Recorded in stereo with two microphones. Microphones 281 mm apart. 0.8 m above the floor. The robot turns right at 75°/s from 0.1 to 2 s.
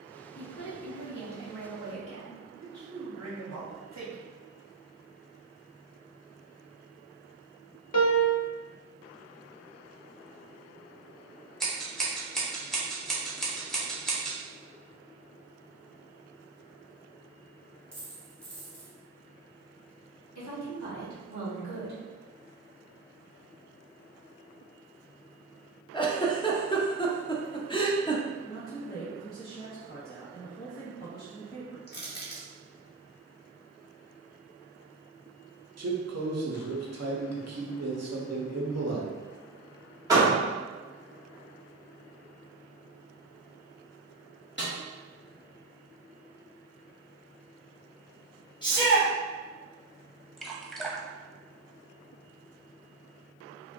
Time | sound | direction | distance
0.3 | a woman speaking | 80° left | 1.4 m
2.6 | a man speaking | 70° right (ahead or behind) | 1.1 m
7.9 | a piano | 70° left (ahead or behind) | 0.5 m
11.6 | scissors | centre (ahead or behind) | 1.1 m
17.9 | a dropped coin | 5° left (ahead or behind) | 1.4 m
20.4 | a woman speaking | 65° left (ahead or behind) | 1.6 m
25.9 | a giggle | 20° left (ahead or behind) | 0.6 m
28.4 | a woman speaking | 30° left (ahead or behind) | 1.0 m
31.9 | crushing | 35° left (ahead or behind) | 0.9 m
35.8 | a man speaking | 65° right (ahead or behind) | 0.8 m
40.1 | a door slam | 15° right (ahead or behind) | 1.4 m
44.6 | a snare drum | 40° left (ahead or behind) | 1.1 m
48.6 | a shout | 15° left (ahead or behind) | 0.8 m
50.4 | dripping | centre (ahead or behind) | 0.6 m